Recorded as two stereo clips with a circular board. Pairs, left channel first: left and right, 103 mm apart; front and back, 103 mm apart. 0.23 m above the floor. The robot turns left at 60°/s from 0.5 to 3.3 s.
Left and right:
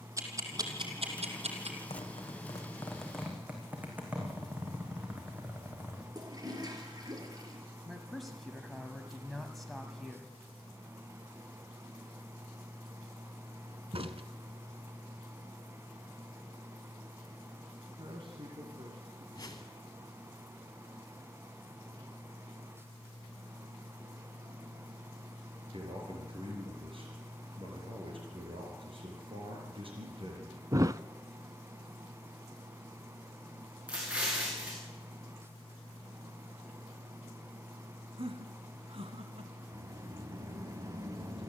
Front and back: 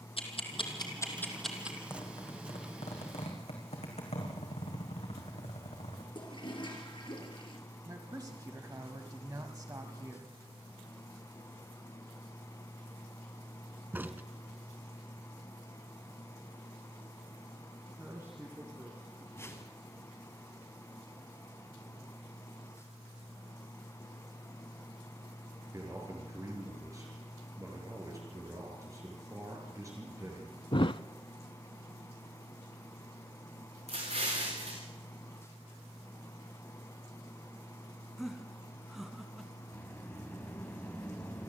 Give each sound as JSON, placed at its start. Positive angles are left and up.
{"t": 0.2, "sound": "ticking", "azimuth_deg": -30, "distance_m": 2.5}
{"t": 1.9, "sound": "a zipper", "azimuth_deg": 70, "distance_m": 4.5}
{"t": 6.2, "sound": "a toilet flushing", "azimuth_deg": -40, "distance_m": 4.0}
{"t": 7.8, "sound": "a man speaking", "azimuth_deg": 175, "distance_m": 1.5}
{"t": 13.9, "sound": "a crack", "azimuth_deg": -110, "distance_m": 1.0}
{"t": 18.0, "sound": "a man speaking", "azimuth_deg": -115, "distance_m": 3.0}
{"t": 19.3, "sound": "a whoosh", "azimuth_deg": 55, "distance_m": 2.5}
{"t": 25.7, "sound": "a man speaking", "azimuth_deg": -125, "distance_m": 4.5}
{"t": 30.7, "sound": "a thud", "azimuth_deg": -35, "distance_m": 0.5}
{"t": 33.9, "sound": "an explosion", "azimuth_deg": -170, "distance_m": 5.5}
{"t": 38.2, "sound": "laughter", "azimuth_deg": -95, "distance_m": 2.5}
{"t": 39.7, "sound": "a sliding door", "azimuth_deg": -65, "distance_m": 1.8}